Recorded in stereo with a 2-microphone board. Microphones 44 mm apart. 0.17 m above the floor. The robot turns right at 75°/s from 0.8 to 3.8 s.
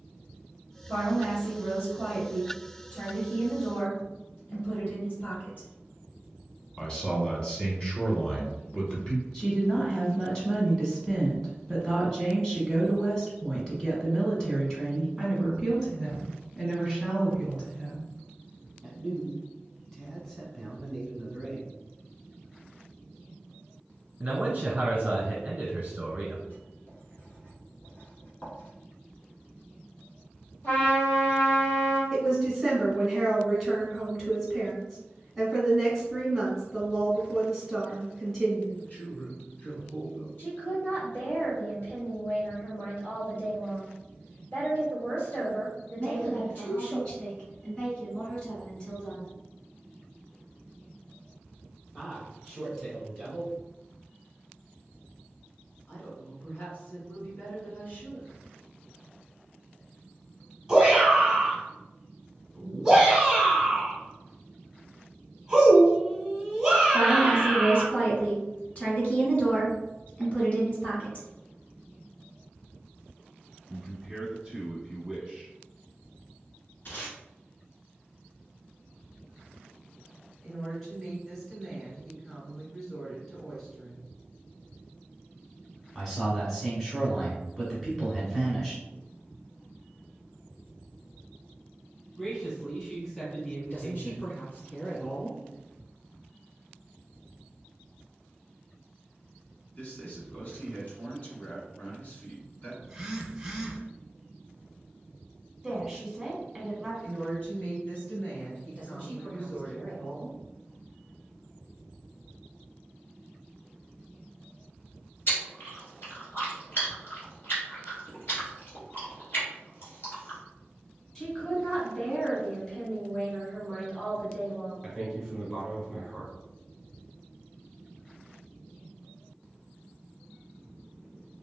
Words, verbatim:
Farmer Massey rose quietly, turned the key in the door, and put it in his pocket. I saw that same shoreline, but the people. She did not have much money to spend, but thought James should go to West Point to get the military training. I never appealed to him, and never shall appeal to him. At noon, Tad sat down and ate another egg. Now when Scheherazade had ended her story, it was December when Harold returned home to his parents, and for the next three months the lull before the storm continued. She could not bear the impending weight on her mind all the day long. Better get the worst over. The day would be too short thick, and bake it in moderate oven until done. Ah, short-tailed devil. I don't know, perhaps it will be better than I should. Farmer Massey rose quietly, turned the key in the door, and put it in his pocket. You can compare the two if you wish. In order to meet this demand, he commonly resorted to oystering. I saw that same shoreline, but the people had vanished. Graciously, she accepted the invitation. Doesn't she perhaps care at all? This they supposed he had torn to wrap round his feet. That. There, she said, and it wrapped. In order to meet this demand, he Doesn't she perhaps resorted care at all? She could not bear the impending weight on her mind all the day long. I thank you from the bottom of my heart.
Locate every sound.
0.9 s a woman speaking: 115° right, 1.7 m; by 5.7 s 105° left, 1.7 m
6.8 s a man speaking: 20° left (ahead or behind), 1.0 m
9.3 s a woman speaking: 15° left (ahead or behind), 1.2 m
15.2 s a woman speaking: 10° left (ahead or behind), 1.3 m
18.8 s a man speaking: 5° left (ahead or behind), 1.2 m
24.2 s a man speaking: 30° right (ahead or behind), 1.4 m
26.5 s writing: 45° left (ahead or behind), 1.1 m
30.6 s a trumpet: 50° left (ahead or behind), 1.8 m
32.1 s a woman speaking: 5° left (ahead or behind), 1.3 m
38.8 s a man speaking: 45° left (ahead or behind), 1.9 m
40.4 s a woman speaking: 50° left (ahead or behind), 2.0 m
46.0 s a woman speaking: 25° left (ahead or behind), 2.0 m
51.9 s a man speaking: 15° left (ahead or behind), 1.7 m
55.9 s a woman speaking: 40° left (ahead or behind), 1.5 m
60.7 s a shout: 10° right (ahead or behind), 1.1 m
66.9 s a woman speaking: 30° left (ahead or behind), 1.4 m
73.7 s a man speaking: 10° right (ahead or behind), 1.1 m
76.8 s tape being pulled: 55° left (ahead or behind), 1.3 m
80.4 s a woman speaking: 15° left (ahead or behind), 1.3 m
86.0 s a man speaking: 10° left (ahead or behind), 1.2 m
92.2 s a man speaking: 5° left (ahead or behind), 1.2 m
93.7 s a woman speaking: 45° left (ahead or behind), 1.4 m
99.8 s a man speaking: 40° left (ahead or behind), 1.3 m
102.8 s a phone buzzing: 10° right (ahead or behind), 0.8 m
105.6 s a woman speaking: 5° right (ahead or behind), 1.0 m
107.0 s a woman speaking: 40° left (ahead or behind), 1.9 m
108.8 s a woman speaking: 35° left (ahead or behind), 1.8 m
115.3 s chewing: 55° left (ahead or behind), 1.5 m
121.2 s a woman speaking: 15° left (ahead or behind), 1.3 m
124.8 s a man speaking: 5° left (ahead or behind), 1.3 m